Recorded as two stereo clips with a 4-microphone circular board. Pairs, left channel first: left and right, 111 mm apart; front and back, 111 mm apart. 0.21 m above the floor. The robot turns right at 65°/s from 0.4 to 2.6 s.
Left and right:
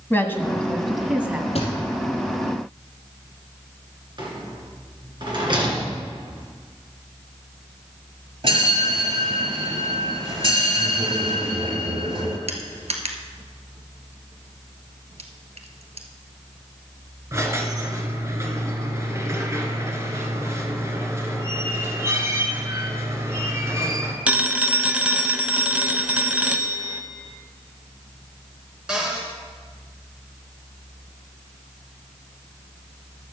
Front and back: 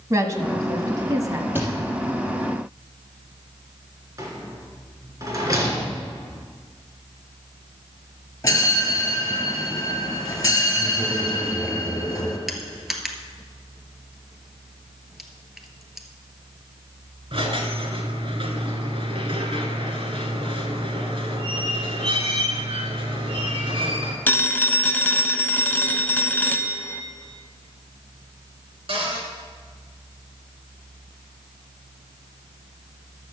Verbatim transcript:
Reginald lifted his hat.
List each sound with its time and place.
0.1 s a woman speaking: 145° left, 1.2 m; by 1.4 s 145° right, 1.2 m
1.6 s a thud: 110° left, 3 m; by 1.7 s 120° left, 3 m
4.2 s a rattle: 130° right, 3 m
8.4 s a bell: 60° right, 1.9 m
12.5 s crushing: 95° right, 1.4 m
17.3 s a squeak: 155° right, 1.4 m
24.3 s a phone ringing: 35° right, 0.5 m
28.9 s a cupboard door: 170° right, 2.5 m